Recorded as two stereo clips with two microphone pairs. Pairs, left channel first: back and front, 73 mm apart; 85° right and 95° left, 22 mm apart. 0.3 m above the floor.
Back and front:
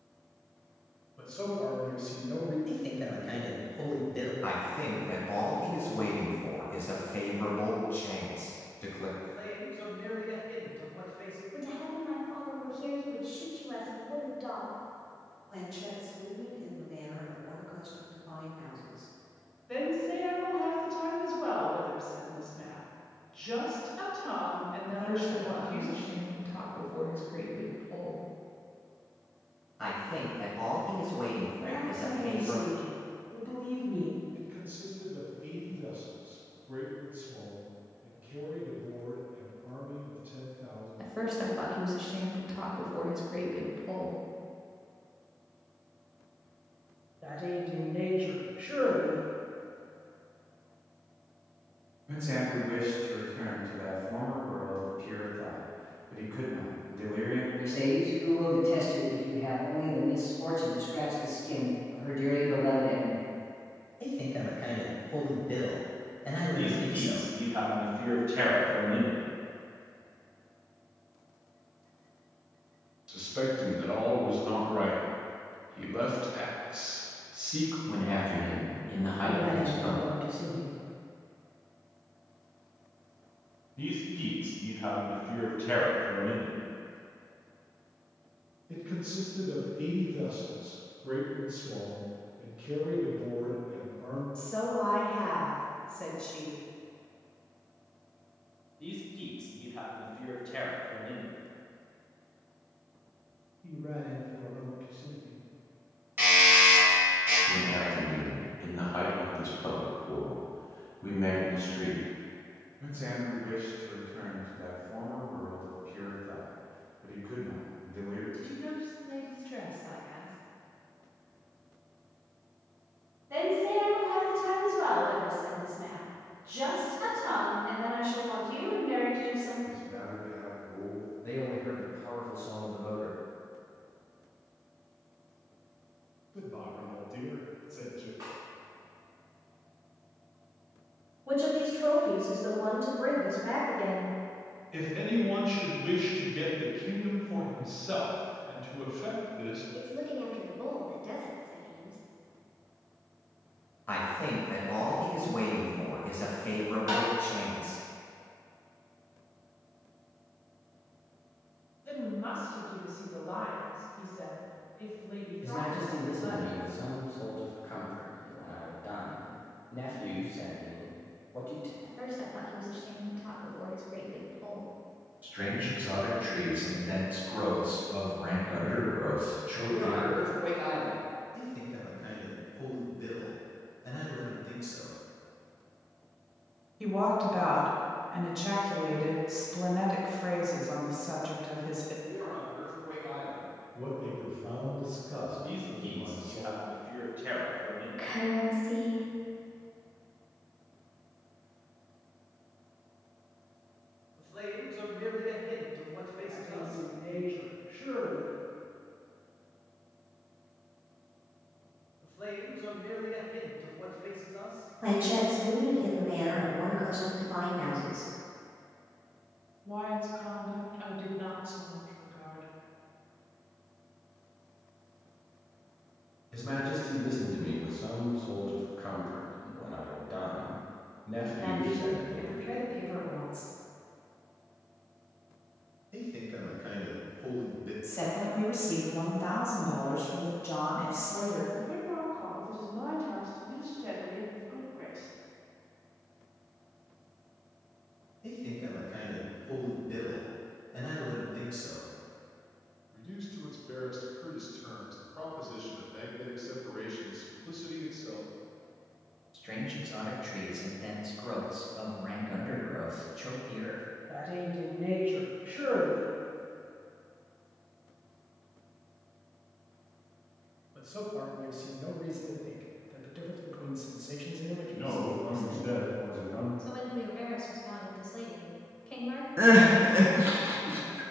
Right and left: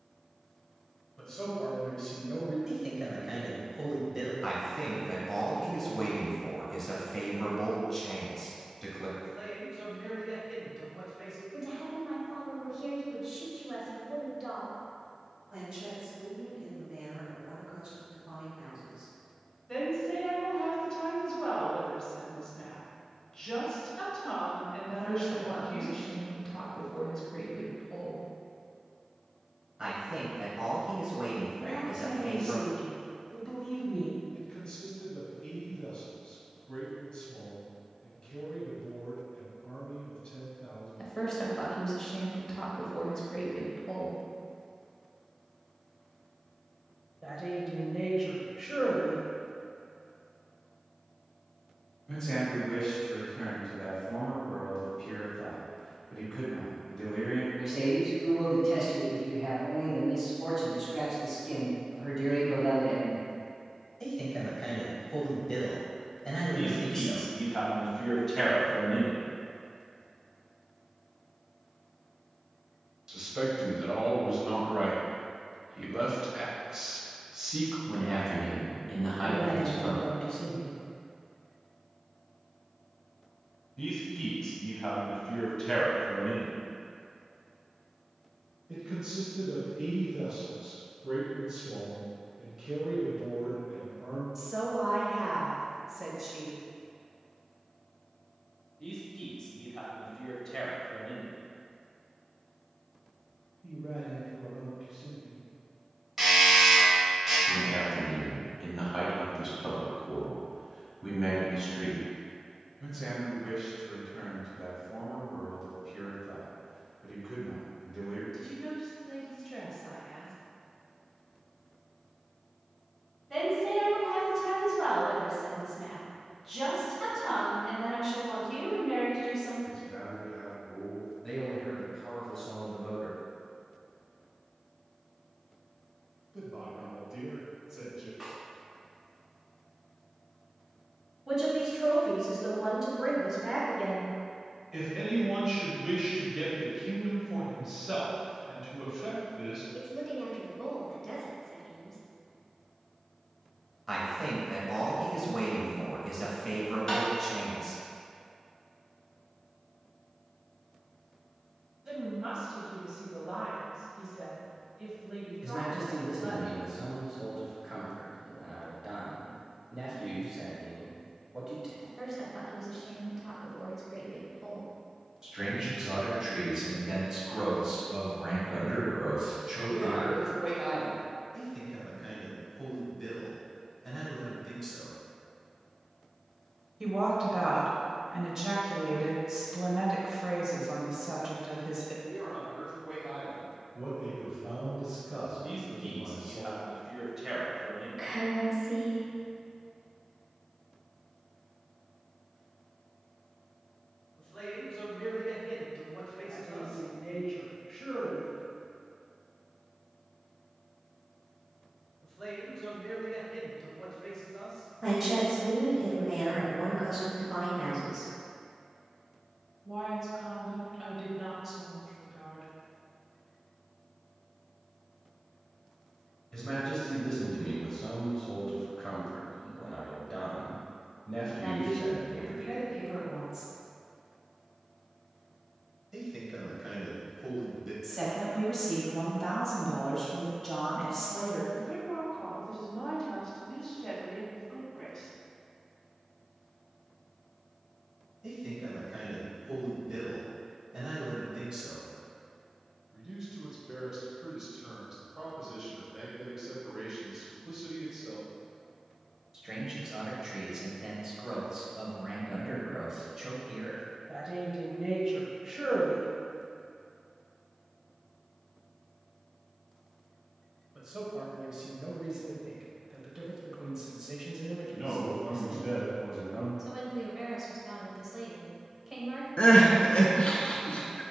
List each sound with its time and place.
1.2 s a man speaking: 120° right, 1.4 m
2.7 s a man speaking: 100° left, 0.9 m
4.4 s a man speaking: 160° right, 1.1 m
9.2 s a man speaking: 140° left, 1.5 m
11.5 s a woman speaking: 75° left, 1.2 m
15.5 s a woman speaking: 85° left, 1.9 m
19.7 s a woman speaking: 105° right, 1.2 m
24.9 s a woman speaking: 160° right, 1.0 m
29.8 s a man speaking: 95° left, 1.1 m
31.6 s a woman speaking: 145° right, 1.5 m
34.3 s a man speaking: 60° right, 1.4 m
41.0 s a woman speaking: 80° right, 0.9 m
47.2 s a woman speaking: 40° left, 0.9 m
52.1 s a man speaking: 15° right, 1.6 m
57.5 s a man speaking: 165° left, 1.8 m
64.0 s a man speaking: 130° right, 1.2 m
66.5 s a man speaking: 5° left, 1.6 m
73.1 s a man speaking: 65° left, 1.1 m
77.9 s a man speaking: 170° right, 1.5 m
79.2 s a man speaking: 65° right, 1.6 m
83.8 s a man speaking: 135° right, 1.4 m
88.7 s a man speaking: 60° left, 1.1 m
94.3 s a woman speaking: 130° left, 0.9 m
98.8 s a man speaking: 120° right, 0.9 m
103.6 s a man speaking: 65° left, 1.5 m
106.2 s a doorbell: 25° left, 2.0 m
107.5 s a man speaking: 170° left, 1.4 m
112.8 s a man speaking: 5° left, 1.1 m
118.3 s a woman speaking: 155° right, 1.1 m
123.3 s a woman speaking: 5° right, 1.6 m
129.7 s a man speaking: 60° right, 1.0 m
131.2 s a man speaking: 150° right, 1.3 m
136.3 s a man speaking: 80° left, 1.3 m
138.2 s a snare drum: 20° left, 1.7 m
141.3 s a woman speaking: 40° left, 1.7 m
144.7 s a man speaking: 80° left, 1.2 m
149.7 s a woman speaking: 40° right, 0.9 m
153.9 s a man speaking: 175° left, 1.0 m
156.9 s tapping: 15° right, 1.5 m
161.8 s a woman speaking: 130° left, 1.6 m
165.4 s a man speaking: 145° left, 1.4 m
171.8 s a woman speaking: 30° left, 1.2 m
175.2 s a man speaking: 55° left, 1.8 m
179.7 s a man speaking: 60° left, 1.0 m
181.3 s a man speaking: 165° right, 1.4 m
186.8 s a woman speaking: 80° left, 1.0 m
192.0 s a man speaking: 40° left, 1.7 m
193.7 s a man speaking: 30° left, 1.4 m
195.4 s a man speaking: 35° left, 1.0 m
198.0 s a woman speaking: 120° left, 0.9 m
204.2 s a man speaking: 95° right, 1.2 m
206.3 s a woman speaking: 165° right, 1.4 m
212.0 s a man speaking: 140° right, 1.3 m
214.8 s a woman speaking: straight ahead, 1.4 m
219.7 s a woman speaking: 30° left, 1.6 m
226.3 s a man speaking: 105° right, 1.4 m
231.4 s a woman speaking: 125° left, 1.5 m
235.9 s a man speaking: 40° left, 1.1 m
237.8 s a woman speaking: 170° right, 1.3 m
241.5 s a woman speaking: 20° right, 1.4 m
248.2 s a man speaking: 120° left, 1.6 m
252.9 s a man speaking: 85° left, 1.1 m
259.3 s a man speaking: 75° left, 1.1 m
264.1 s a woman speaking: 50° left, 1.1 m
270.8 s a man speaking: 75° left, 1.0 m
274.7 s a man speaking: 130° left, 1.6 m
276.6 s a woman speaking: 130° left, 0.9 m
279.4 s crying: 60° right, 0.6 m